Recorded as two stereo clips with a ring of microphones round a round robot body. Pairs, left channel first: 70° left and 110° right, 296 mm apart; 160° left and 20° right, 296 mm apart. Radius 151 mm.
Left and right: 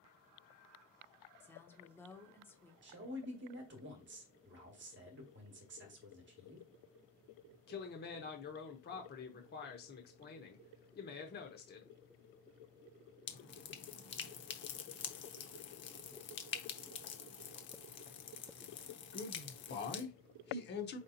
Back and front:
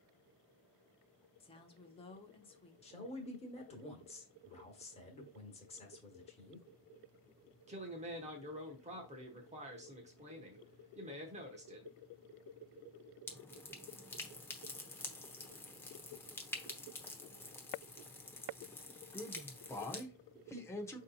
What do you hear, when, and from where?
1.4 s a woman speaking: 135° left, 0.7 m
2.8 s a man speaking: 140° right, 1.4 m
7.7 s a man speaking: 30° left, 0.9 m
13.3 s dripping: 80° left, 0.9 m
19.1 s a man speaking: 85° left, 0.9 m